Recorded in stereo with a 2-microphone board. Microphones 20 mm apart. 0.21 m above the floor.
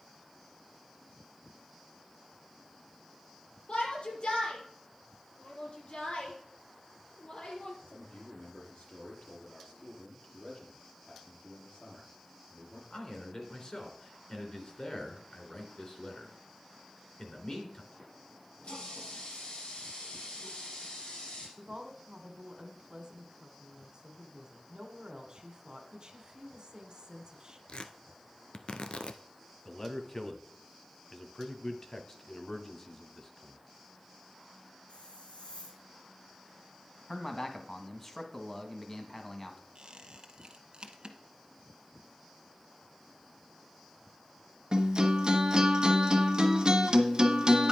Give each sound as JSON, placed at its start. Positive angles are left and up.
{"t": 3.7, "sound": "a shout", "side_deg": 65, "distance_m": 6.0}
{"t": 7.9, "sound": "a man speaking", "side_deg": 75, "distance_m": 5.5}
{"t": 12.9, "sound": "a man speaking", "side_deg": 40, "distance_m": 3.0}
{"t": 17.9, "sound": "a running tap", "side_deg": 80, "distance_m": 5.0}
{"t": 21.6, "sound": "a woman speaking", "side_deg": -45, "distance_m": 1.9}
{"t": 27.7, "sound": "tearing paper", "side_deg": 65, "distance_m": 0.8}
{"t": 29.6, "sound": "a man speaking", "side_deg": 25, "distance_m": 1.4}
{"t": 34.9, "sound": "a hiss", "side_deg": 80, "distance_m": 3.0}
{"t": 37.1, "sound": "a man speaking", "side_deg": 20, "distance_m": 1.5}
{"t": 39.8, "sound": "a squeak", "side_deg": -50, "distance_m": 1.1}
{"t": 44.7, "sound": "a guitar", "side_deg": -45, "distance_m": 1.4}